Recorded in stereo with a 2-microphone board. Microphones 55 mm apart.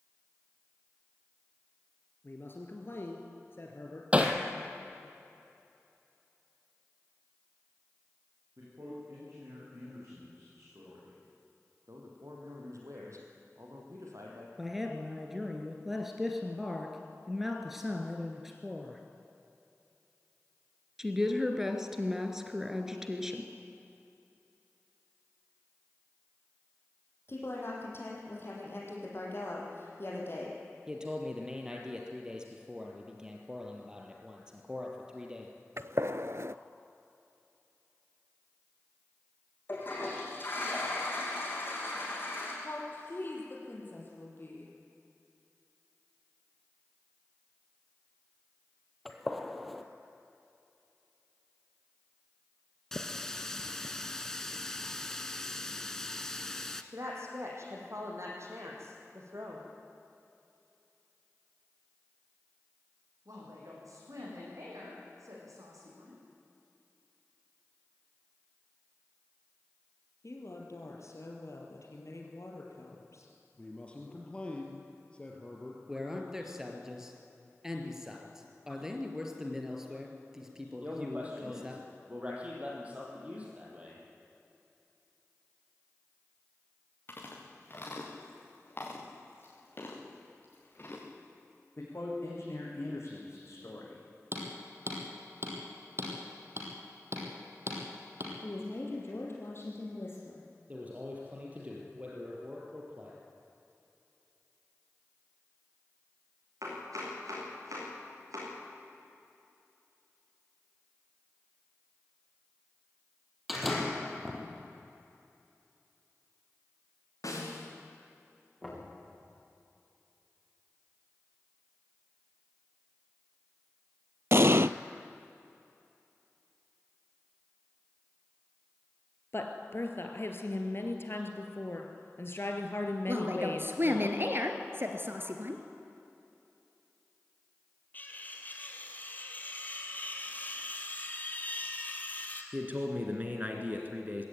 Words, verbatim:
We mustn't complain, said Herbert. We quote Engineer Anderson's story. Though the poor milliner's wares, although beautified by... By heaven, I adjure you, let us disembark and mount the summit and explore. She did her best to mask her agitation. People are not content with having emptied the Bargello the other day. He had told me the main idea three days before, and we began quarreling about it at once, and quarreled for three days. How pleased the princess will be. To that sketch had fallen that chance, the throne. Well, they don't swim in air, said the saucy one. He loved art so well that he made watercolors. We mustn't complain, said Herbert. Where aren't there savages? And besides, are they any worse than men elsewhere, these people you close up? Will Rakib let himself be used that way? We quote Engineer Anderson's story. He was Major George Washington Whistler. There was always plenty to do, whether at work or play. But, Bertha, I have seen him many times before, and striving hard in many well, ways. Well, they don't swim in air, said the saucy one. He had told me the main idea three days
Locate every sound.
2.2 s a man speaking: 45° left (ahead or behind), 2 m
4.1 s hammering: 20° right (ahead or behind), 1.7 m
8.6 s a man speaking: 65° right (ahead or behind), 8.5 m
11.9 s a man speaking: 70° right (ahead or behind), 4.5 m
14.6 s a man speaking: 5° right (ahead or behind), 1.7 m
21.0 s a woman speaking: 10° right (ahead or behind), 2.0 m
27.3 s a woman speaking: 45° left (ahead or behind), 5.5 m
30.9 s a man speaking: 15° right (ahead or behind), 2.5 m
35.8 s a gunshot: 55° right (ahead or behind), 0.5 m
39.7 s a toilet flushing: 40° left (ahead or behind), 6 m
42.6 s a woman speaking: 40° left (ahead or behind), 3.5 m
49.0 s a gunshot: centre (ahead or behind), 1.4 m
52.9 s a running tap: 10° left (ahead or behind), 1.0 m
56.9 s a woman speaking: 55° right (ahead or behind), 5 m
63.2 s a woman speaking: 80° right, 8.5 m
70.2 s a woman speaking: 65° left (ahead or behind), 3.5 m
73.6 s a man speaking: 20° left (ahead or behind), 2.5 m
75.9 s a man speaking: 10° right (ahead or behind), 3 m
80.8 s a man speaking: 25° right (ahead or behind), 5.5 m
87.1 s chewing: 40° left (ahead or behind), 4.5 m
91.8 s a man speaking: 55° left (ahead or behind), 8 m
94.3 s hammering: 50° right (ahead or behind), 4 m
98.4 s a woman speaking: 50° left (ahead or behind), 3.5 m
100.7 s a man speaking: 25° right (ahead or behind), 3 m
106.6 s chopping: 85° right, 9.5 m
113.5 s a door slam: centre (ahead or behind), 3.5 m
117.2 s a snare drum: 85° left, 6 m
118.6 s knocking: 5° left (ahead or behind), 8.5 m
124.3 s an explosion: 50° right (ahead or behind), 0.5 m
129.3 s a woman speaking: 45° left (ahead or behind), 2.5 m
133.1 s a woman speaking: 45° right (ahead or behind), 2 m
137.9 s cutlery clinking: 30° left (ahead or behind), 2 m
142.5 s a man speaking: 30° right (ahead or behind), 1.9 m